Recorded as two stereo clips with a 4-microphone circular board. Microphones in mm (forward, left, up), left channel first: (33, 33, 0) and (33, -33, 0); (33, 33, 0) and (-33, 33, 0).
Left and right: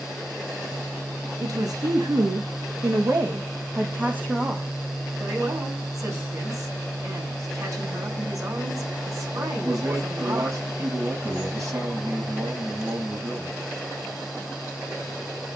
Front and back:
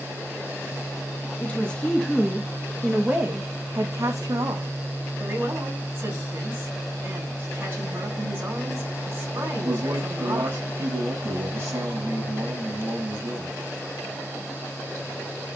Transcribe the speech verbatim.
It was he who, in a way, had cast her off. "Very well," said the prince, and, catching her up in his arms, he sprang It was like the last feudal echo of a sound heard long, long ago.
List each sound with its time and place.
1.4 s a woman speaking: 70° right, 2.5 m; by 4.7 s 165° right, 2.5 m
5.2 s a woman speaking: 130° right, 8.5 m
9.6 s a man speaking: 130° right, 9.5 m